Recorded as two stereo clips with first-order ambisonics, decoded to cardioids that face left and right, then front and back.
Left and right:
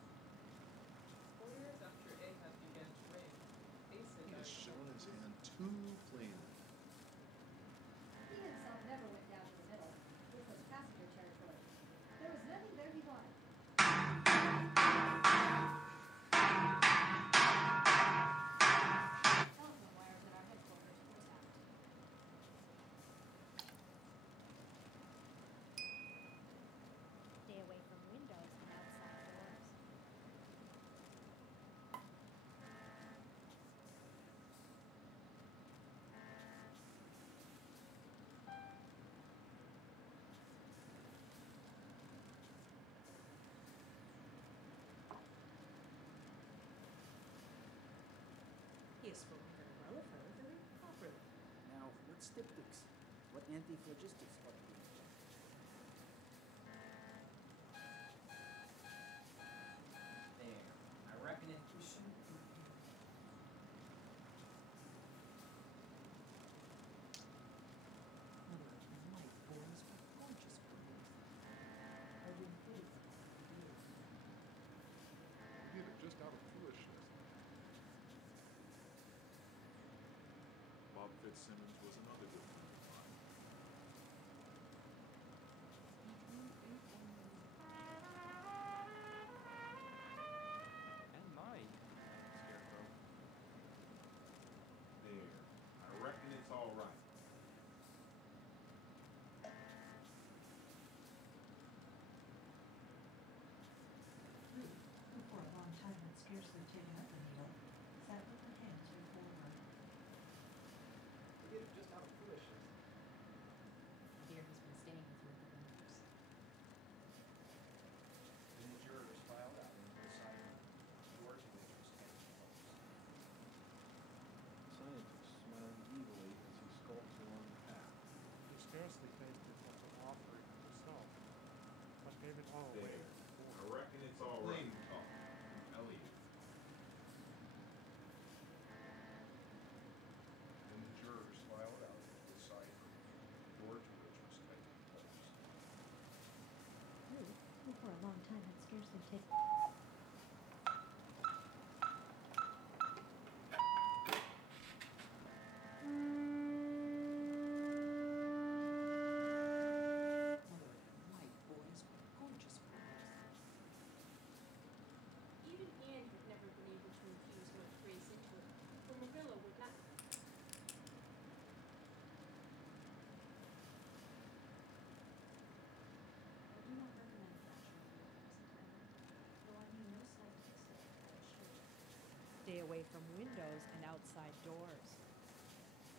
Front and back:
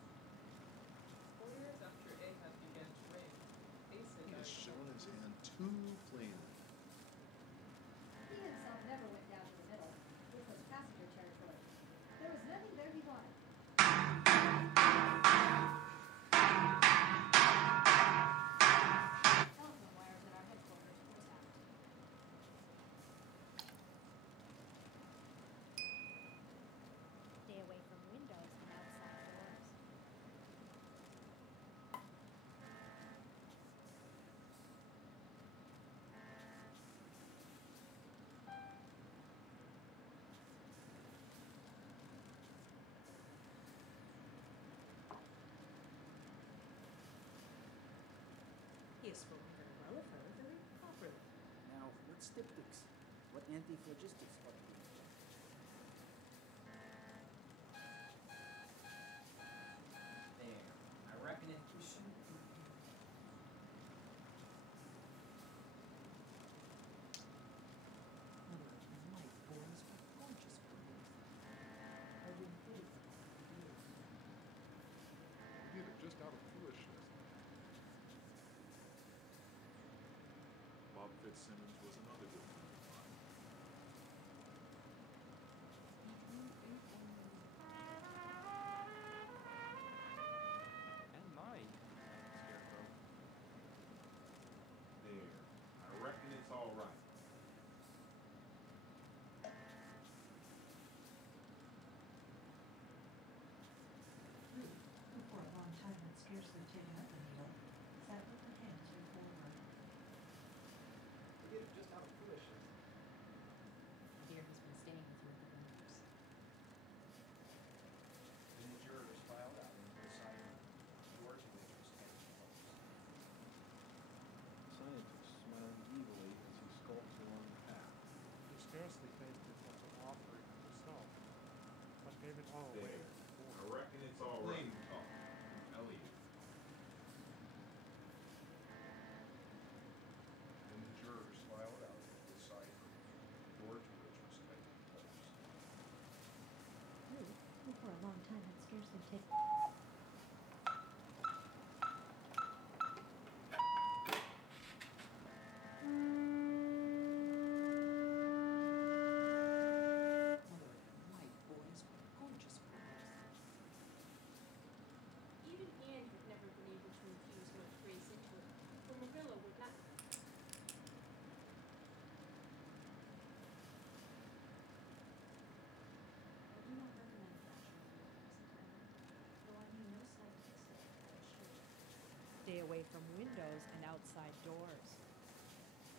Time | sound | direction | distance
1.4 | a woman speaking | 30° left | 4.5 m
4.3 | a man speaking | 35° right | 1.4 m
8.3 | a woman speaking | 30° right | 2.5 m
13.8 | hammering | 170° right | 0.7 m
19.6 | a woman speaking | 50° right | 5 m
23.6 | a splash | 135° right | 0.7 m
25.8 | a clink | 150° right | 0.5 m
27.5 | a woman speaking | 45° left | 0.6 m
31.9 | a pop | 40° right | 0.5 m
38.5 | a piano | 60° left | 6.5 m
45.1 | a thud | 65° right | 5.5 m
49.0 | a woman speaking | 30° right | 2.0 m
51.7 | a man speaking | 150° right | 1.1 m
57.7 | an alarm clock | 45° left | 6 m
60.4 | a man speaking | 125° right | 5.5 m
61.7 | a woman speaking | 40° left | 5.5 m
67.1 | breaking glass | 5° right | 2.5 m
68.5 | a woman speaking | 120° right | 1.0 m
72.2 | a woman speaking | 100° left | 5.5 m
75.6 | a man speaking | 65° right | 0.9 m
80.9 | a man speaking | 105° left | 1.5 m
86.0 | a woman speaking | 35° right | 2.0 m
87.6 | a trumpet | 160° right | 1.9 m
91.1 | a man speaking | 55° left | 0.8 m
95.0 | a man speaking | 95° left | 6.5 m
99.4 | a cowbell | 10° left | 2 m
104.5 | a woman speaking | 95° left | 7.5 m
111.4 | a man speaking | 150° right | 4 m
114.2 | a woman speaking | 20° left | 3 m
118.5 | a man speaking | 55° right | 4 m
124.7 | a man speaking | 5° right | 1.5 m
128.5 | a man speaking | 110° right | 0.9 m
132.7 | a man speaking | 50° left | 6 m
134.4 | a man speaking | 60° left | 7 m
140.7 | a man speaking | 75° left | 3 m
147.1 | a woman speaking | 125° left | 0.8 m
149.3 | an alarm | 110° right | 0.9 m
155.8 | a flute | 10° right | 0.9 m
160.5 | a woman speaking | 45° left | 1.7 m
165.4 | a woman speaking | 120° right | 4.5 m
170.0 | a crack | 135° left | 1.2 m
176.5 | a woman speaking | 95° left | 6.5 m
182.5 | a woman speaking | 155° right | 0.7 m